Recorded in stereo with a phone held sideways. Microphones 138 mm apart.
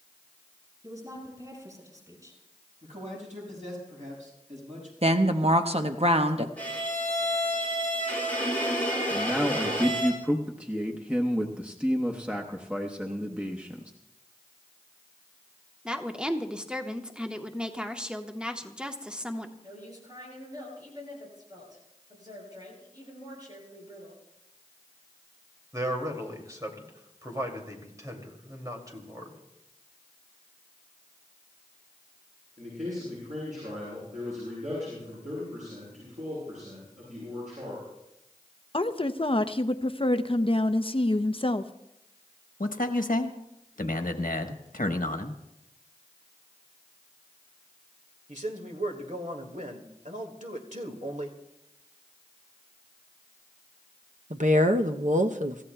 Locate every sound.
0.8 s a woman speaking: 25° right (ahead or behind), 5 m
2.8 s a man speaking: 65° right (ahead or behind), 6 m
5.0 s a woman speaking: 45° right (ahead or behind), 0.8 m
6.6 s a violin: 10° left (ahead or behind), 6 m
9.1 s a man speaking: 10° right (ahead or behind), 0.9 m
15.8 s a woman speaking: 5° right (ahead or behind), 0.9 m
19.6 s a woman speaking: 30° right (ahead or behind), 10 m
25.7 s a man speaking: 25° right (ahead or behind), 2 m
32.6 s a man speaking: 65° right (ahead or behind), 9 m
38.7 s a woman speaking: 40° left (ahead or behind), 0.6 m
42.6 s a man speaking: 75° left (ahead or behind), 1.1 m
48.3 s a man speaking: 65° right (ahead or behind), 1.7 m
54.3 s a woman speaking: 65° right (ahead or behind), 0.6 m